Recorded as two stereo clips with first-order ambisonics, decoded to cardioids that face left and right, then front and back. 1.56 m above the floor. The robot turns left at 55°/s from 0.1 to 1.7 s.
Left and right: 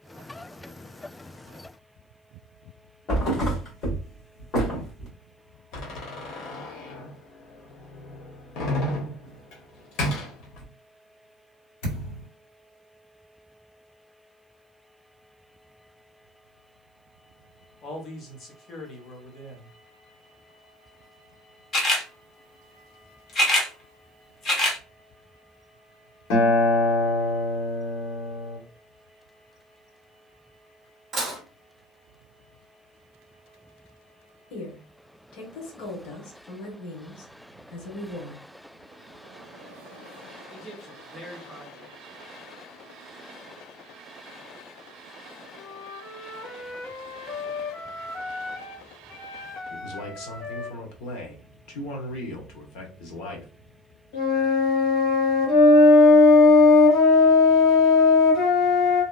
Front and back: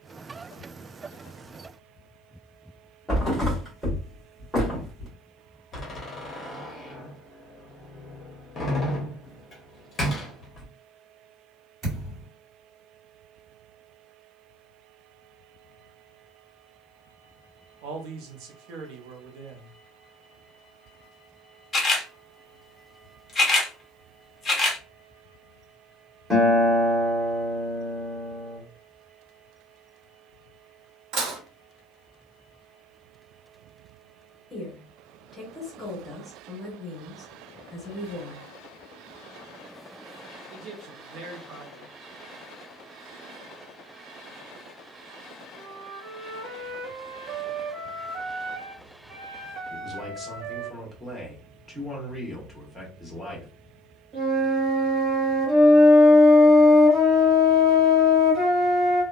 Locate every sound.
3.1 s a thud: 95° left, 1.4 m
5.7 s a door slam: 70° left, 0.9 m
11.8 s a thud: 110° left, 2 m
17.8 s a man speaking: 150° left, 0.8 m
21.7 s a camera shutter: 60° left, 0.6 m
26.3 s a guitar: 95° left, 0.9 m
31.1 s dishes clattering: 155° right, 1.0 m
34.5 s a woman speaking: 75° left, 1.0 m
40.5 s a man speaking: 170° right, 0.8 m
45.5 s a flute: 135° left, 0.7 m
49.7 s a man speaking: 90° left, 0.9 m
54.1 s a flute: 120° left, 1.3 m